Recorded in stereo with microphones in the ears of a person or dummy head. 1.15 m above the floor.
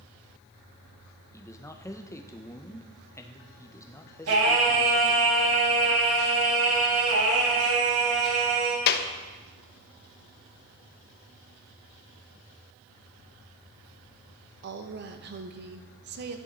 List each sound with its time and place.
1.3 s a man speaking: 10° left (ahead or behind), 0.7 m
4.3 s singing: 80° right, 2.5 m
8.9 s a clap: 55° left (ahead or behind), 0.6 m
14.6 s a woman speaking: 55° right (ahead or behind), 0.9 m